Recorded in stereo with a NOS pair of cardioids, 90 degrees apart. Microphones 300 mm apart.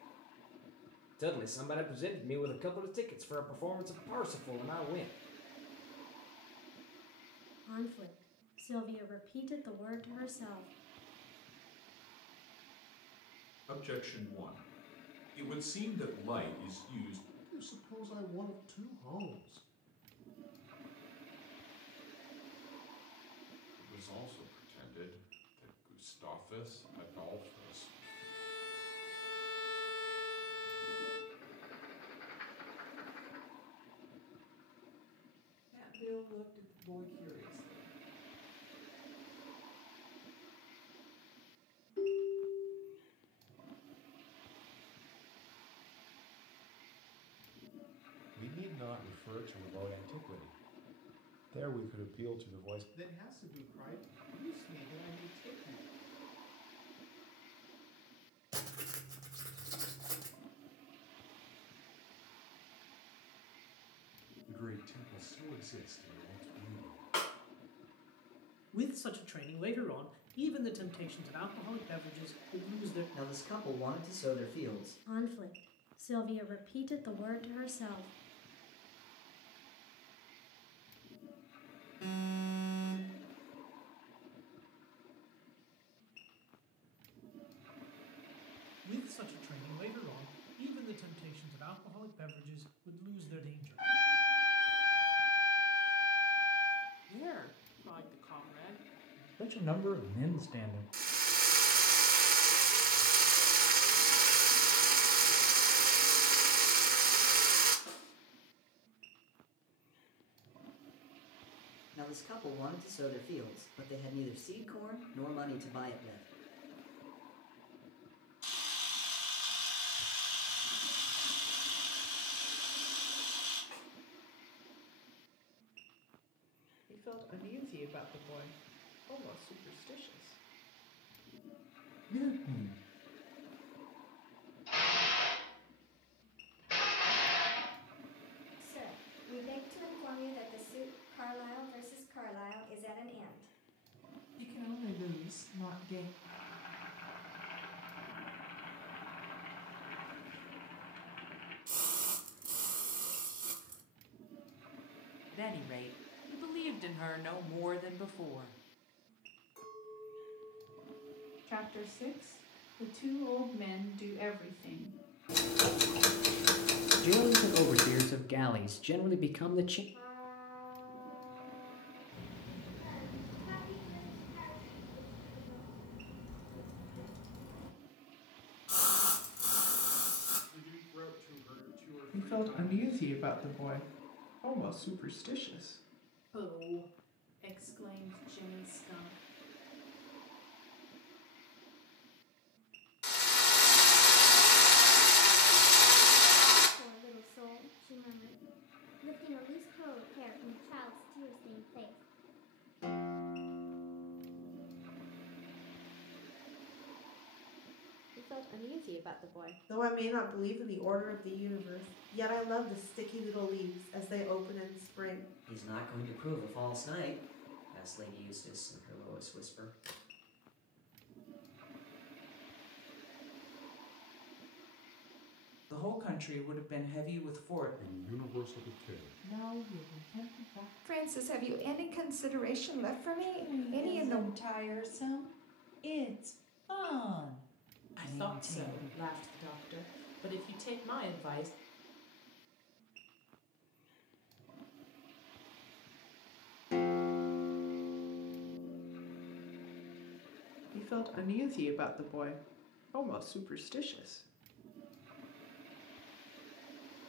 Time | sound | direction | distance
1.2 | a man speaking | 25° left | 0.7 m
7.7 | a woman speaking | 55° left | 0.9 m
13.7 | a man speaking | 45° left | 1.9 m
17.3 | a man speaking | 40° left | 1.2 m
23.8 | a man speaking | 65° left | 1.2 m
28.0 | a violin | 50° left | 1.3 m
31.3 | writing | 60° left | 1.3 m
35.7 | a woman speaking | 60° left | 1.3 m
42.0 | a ringtone | 35° left | 1.5 m
48.4 | a man speaking | 15° right | 0.6 m
52.9 | a man speaking | 60° left | 1.9 m
58.5 | writing | 15° right | 0.6 m
64.5 | a man speaking | 55° left | 0.9 m
67.1 | a snare drum | 65° left | 1.9 m
68.7 | a man speaking | 55° left | 0.8 m
73.1 | a man speaking | 50° left | 1.3 m
75.1 | a woman speaking | 45° left | 0.7 m
82.0 | an alarm | 70° left | 1.5 m
88.8 | a man speaking | 65° right | 0.8 m
93.8 | a trumpet | 40° left | 1.0 m
97.1 | a woman speaking | 45° left | 0.7 m
99.4 | a man speaking | 10° left | 0.7 m
100.9 | a drill | 30° right | 0.5 m
107.9 | a snare drum | 45° left | 1.4 m
112.0 | a man speaking | 50° left | 1.0 m
118.4 | a camera shutter | 50° left | 1.9 m
123.7 | a snare drum | 45° left | 1.5 m
126.9 | a woman speaking | 30° left | 0.8 m
132.1 | breathing | 40° left | 1.4 m
134.7 | dishes clattering | 65° left | 1.8 m
138.6 | a woman speaking | 55° left | 2.0 m
144.4 | a woman speaking | 30° left | 1.2 m
146.2 | boiling | 25° left | 1.0 m
151.7 | a splash | 30° right | 0.5 m
155.3 | a woman speaking | 50° left | 0.7 m
159.6 | a clink | 65° left | 1.9 m
161.5 | a woman speaking | 65° left | 1.7 m
165.3 | ticking | 65° left | 0.9 m
167.0 | a man speaking | 50° left | 0.6 m
169.9 | a trumpet | 55° left | 1.1 m
172.1 | a child speaking | 55° left | 1.4 m
178.7 | a splash | 50° left | 1.4 m
180.5 | a man speaking | 60° left | 1.5 m
182.1 | a woman speaking | 35° left | 1.2 m
186.3 | a woman speaking | 50° left | 0.9 m
193.0 | a drill | 35° left | 0.9 m
196.8 | a woman speaking | 55° left | 0.5 m
202.8 | a guitar | 55° left | 1.2 m
208.2 | a woman speaking | 15° right | 0.5 m
209.7 | a woman speaking | 45° left | 1.3 m
215.5 | a man speaking | 60° left | 1.8 m
219.8 | a crack | 30° left | 0.8 m
225.7 | a woman speaking | 60° left | 1.1 m
227.8 | a man speaking | 45° left | 1.0 m
229.2 | a woman speaking | 50° left | 2.0 m
230.8 | a woman speaking | 65° right | 0.7 m
233.2 | a woman speaking | 20° left | 0.9 m
238.0 | a woman speaking | 45° left | 1.2 m
246.7 | a guitar | 30° left | 0.7 m
250.7 | a woman speaking | 55° left | 0.7 m